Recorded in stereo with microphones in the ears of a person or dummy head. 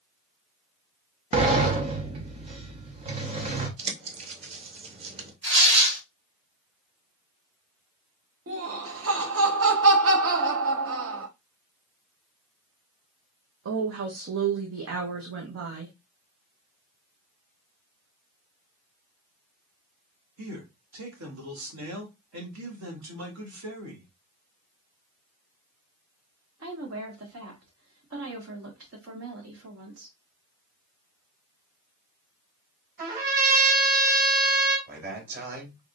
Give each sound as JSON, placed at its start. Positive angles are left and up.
{"t": 1.3, "sound": "a sliding door", "side_deg": -30, "distance_m": 0.6}
{"t": 3.8, "sound": "a bird", "side_deg": -35, "distance_m": 0.9}
{"t": 5.4, "sound": "tearing paper", "side_deg": -60, "distance_m": 1.9}
{"t": 8.5, "sound": "laughter", "side_deg": -75, "distance_m": 1.2}
{"t": 13.7, "sound": "a woman speaking", "side_deg": -70, "distance_m": 0.8}
{"t": 20.4, "sound": "a man speaking", "side_deg": -85, "distance_m": 1.8}
{"t": 26.6, "sound": "a woman speaking", "side_deg": -80, "distance_m": 1.5}
{"t": 33.0, "sound": "a trumpet", "side_deg": -50, "distance_m": 2.0}
{"t": 34.9, "sound": "a man speaking", "side_deg": -50, "distance_m": 1.9}